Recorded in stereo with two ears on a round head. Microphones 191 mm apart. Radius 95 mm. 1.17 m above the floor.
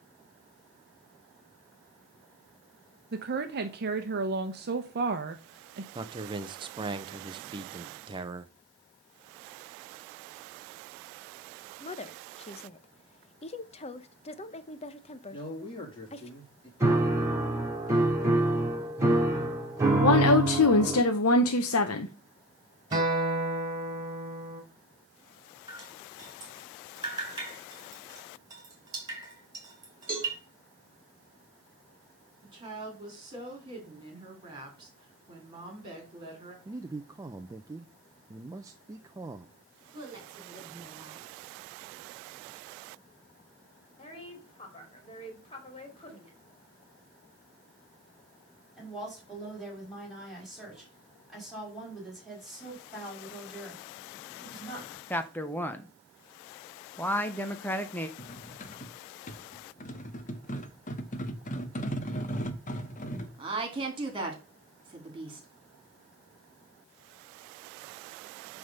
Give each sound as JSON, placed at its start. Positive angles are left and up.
{"t": 3.1, "sound": "a woman speaking", "side_deg": -50, "distance_m": 0.9}
{"t": 6.0, "sound": "a man speaking", "side_deg": -20, "distance_m": 0.7}
{"t": 11.8, "sound": "a woman speaking", "side_deg": 30, "distance_m": 0.7}
{"t": 15.3, "sound": "a man speaking", "side_deg": 25, "distance_m": 3.0}
{"t": 16.8, "sound": "a piano", "side_deg": -15, "distance_m": 2.0}
{"t": 20.0, "sound": "a woman speaking", "side_deg": 75, "distance_m": 0.8}
{"t": 22.9, "sound": "a guitar", "side_deg": -20, "distance_m": 4.0}
{"t": 25.7, "sound": "dripping", "side_deg": -20, "distance_m": 4.5}
{"t": 30.1, "sound": "a cowbell", "side_deg": 5, "distance_m": 5.5}
{"t": 32.4, "sound": "a woman speaking", "side_deg": -25, "distance_m": 4.5}
{"t": 36.6, "sound": "a man speaking", "side_deg": -15, "distance_m": 0.6}
{"t": 39.9, "sound": "a woman speaking", "side_deg": -20, "distance_m": 5.0}
{"t": 44.0, "sound": "a woman speaking", "side_deg": 25, "distance_m": 3.0}
{"t": 48.8, "sound": "a woman speaking", "side_deg": 0, "distance_m": 5.5}
{"t": 55.1, "sound": "a man speaking", "side_deg": 10, "distance_m": 0.8}
{"t": 58.2, "sound": "cutlery clinking", "side_deg": 35, "distance_m": 0.9}
{"t": 63.4, "sound": "a woman speaking", "side_deg": -25, "distance_m": 2.5}